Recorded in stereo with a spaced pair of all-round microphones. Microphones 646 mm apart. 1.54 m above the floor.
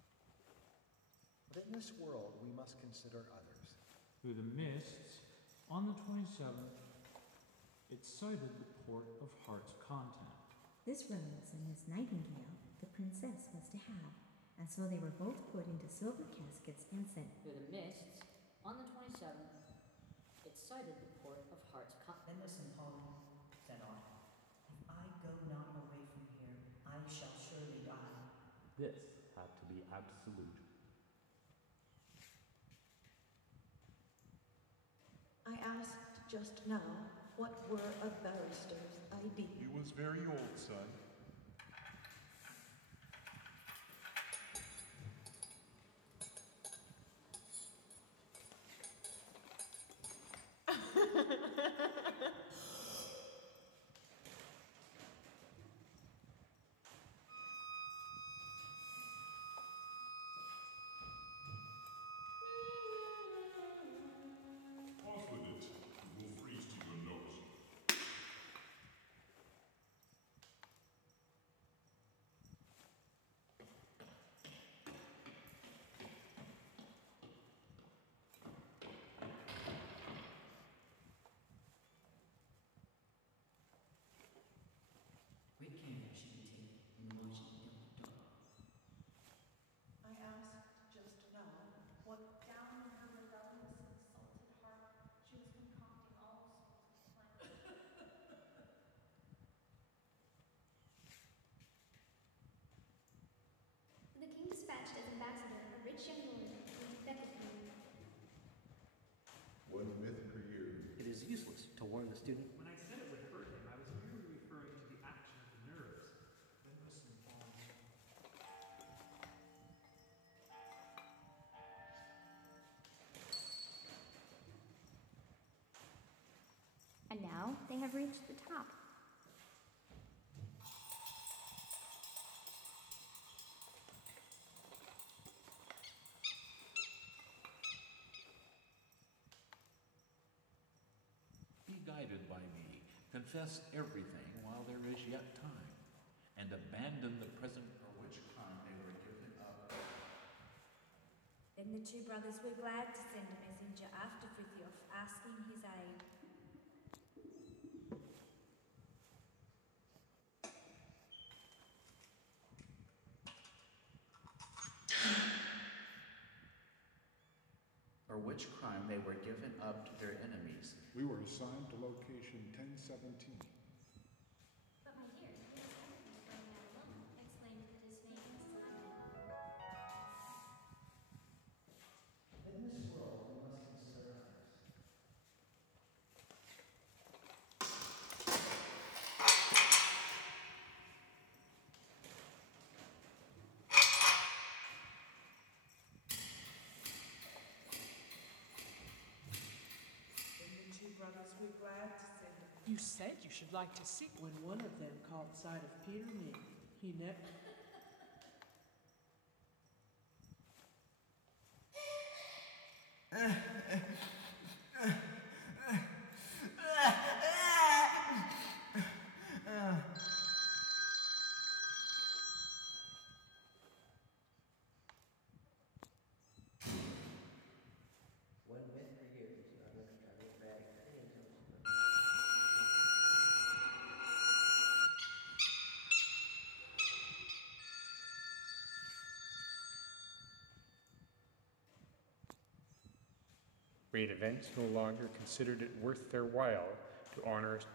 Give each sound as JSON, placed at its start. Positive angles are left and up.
{"t": 1.5, "sound": "a man speaking", "side_deg": 65, "distance_m": 0.9}
{"t": 4.2, "sound": "a man speaking", "side_deg": 35, "distance_m": 0.5}
{"t": 10.9, "sound": "a woman speaking", "side_deg": 15, "distance_m": 0.7}
{"t": 17.4, "sound": "a man speaking", "side_deg": -10, "distance_m": 1.5}
{"t": 22.2, "sound": "a man speaking", "side_deg": -80, "distance_m": 3.5}
{"t": 28.8, "sound": "a man speaking", "side_deg": -70, "distance_m": 0.7}
{"t": 35.5, "sound": "a woman speaking", "side_deg": 70, "distance_m": 1.5}
{"t": 39.6, "sound": "a man speaking", "side_deg": -50, "distance_m": 0.9}
{"t": 41.6, "sound": "keys jangling", "side_deg": 45, "distance_m": 1.1}
{"t": 44.3, "sound": "cutlery clinking", "side_deg": 0, "distance_m": 0.8}
{"t": 50.7, "sound": "laughter", "side_deg": 65, "distance_m": 0.8}
{"t": 52.5, "sound": "breathing", "side_deg": -25, "distance_m": 2.0}
{"t": 57.3, "sound": "a violin", "side_deg": -50, "distance_m": 0.8}
{"t": 62.4, "sound": "singing", "side_deg": 70, "distance_m": 3.5}
{"t": 65.0, "sound": "a man speaking", "side_deg": 35, "distance_m": 4.0}
{"t": 67.9, "sound": "breaking glass", "side_deg": 40, "distance_m": 0.9}
{"t": 73.6, "sound": "footsteps", "side_deg": -15, "distance_m": 5.0}
{"t": 79.5, "sound": "an explosion", "side_deg": -80, "distance_m": 1.1}
{"t": 85.6, "sound": "a man speaking", "side_deg": 25, "distance_m": 7.0}
{"t": 90.0, "sound": "a woman speaking", "side_deg": -65, "distance_m": 3.0}
{"t": 92.5, "sound": "a woman speaking", "side_deg": -70, "distance_m": 4.5}
{"t": 97.4, "sound": "a giggle", "side_deg": 40, "distance_m": 2.5}
{"t": 104.2, "sound": "a woman speaking", "side_deg": -80, "distance_m": 1.9}
{"t": 109.7, "sound": "a man speaking", "side_deg": 50, "distance_m": 2.5}
{"t": 111.0, "sound": "a man speaking", "side_deg": -35, "distance_m": 0.8}
{"t": 112.5, "sound": "a man speaking", "side_deg": 5, "distance_m": 4.0}
{"t": 116.6, "sound": "a man speaking", "side_deg": -80, "distance_m": 4.0}
{"t": 118.4, "sound": "a chime", "side_deg": -45, "distance_m": 6.0}
{"t": 123.3, "sound": "a dropped coin", "side_deg": -45, "distance_m": 2.5}
{"t": 127.1, "sound": "a woman speaking", "side_deg": -5, "distance_m": 0.7}
{"t": 130.6, "sound": "cutlery clinking", "side_deg": -55, "distance_m": 3.5}
{"t": 135.8, "sound": "a bird", "side_deg": 50, "distance_m": 0.7}
{"t": 141.7, "sound": "a man speaking", "side_deg": -50, "distance_m": 1.0}
{"t": 147.8, "sound": "a man speaking", "side_deg": -40, "distance_m": 3.5}
{"t": 149.7, "sound": "a gunshot", "side_deg": -70, "distance_m": 2.5}
{"t": 151.6, "sound": "a woman speaking", "side_deg": 65, "distance_m": 1.5}
{"t": 156.2, "sound": "boiling", "side_deg": -20, "distance_m": 3.0}
{"t": 157.9, "sound": "a crack", "side_deg": 5, "distance_m": 0.8}
{"t": 164.9, "sound": "a gasp", "side_deg": 30, "distance_m": 1.9}
{"t": 168.1, "sound": "a man speaking", "side_deg": -75, "distance_m": 1.3}
{"t": 170.9, "sound": "a man speaking", "side_deg": 15, "distance_m": 0.9}
{"t": 174.8, "sound": "a woman speaking", "side_deg": 45, "distance_m": 3.0}
{"t": 178.1, "sound": "a ringtone", "side_deg": -45, "distance_m": 3.0}
{"t": 182.4, "sound": "a man speaking", "side_deg": -75, "distance_m": 4.5}
{"t": 187.6, "sound": "a crack", "side_deg": -5, "distance_m": 2.0}
{"t": 189.2, "sound": "a rattle", "side_deg": 35, "distance_m": 0.5}
{"t": 196.1, "sound": "scissors", "side_deg": -85, "distance_m": 5.0}
{"t": 200.4, "sound": "a woman speaking", "side_deg": 70, "distance_m": 2.0}
{"t": 202.7, "sound": "a woman speaking", "side_deg": -60, "distance_m": 0.5}
{"t": 204.2, "sound": "a woman speaking", "side_deg": -10, "distance_m": 1.3}
{"t": 207.2, "sound": "a giggle", "side_deg": 75, "distance_m": 3.5}
{"t": 211.7, "sound": "a gasp", "side_deg": -75, "distance_m": 5.5}
{"t": 213.1, "sound": "crying", "side_deg": 40, "distance_m": 0.7}
{"t": 219.9, "sound": "a phone ringing", "side_deg": 15, "distance_m": 0.6}
{"t": 226.6, "sound": "a camera shutter", "side_deg": -45, "distance_m": 5.5}
{"t": 228.4, "sound": "a man speaking", "side_deg": 80, "distance_m": 2.0}
{"t": 231.7, "sound": "a violin", "side_deg": 45, "distance_m": 0.5}
{"t": 235.0, "sound": "a bird", "side_deg": 20, "distance_m": 1.5}
{"t": 237.6, "sound": "a phone ringing", "side_deg": 85, "distance_m": 5.0}
{"t": 243.9, "sound": "a man speaking", "side_deg": -65, "distance_m": 0.6}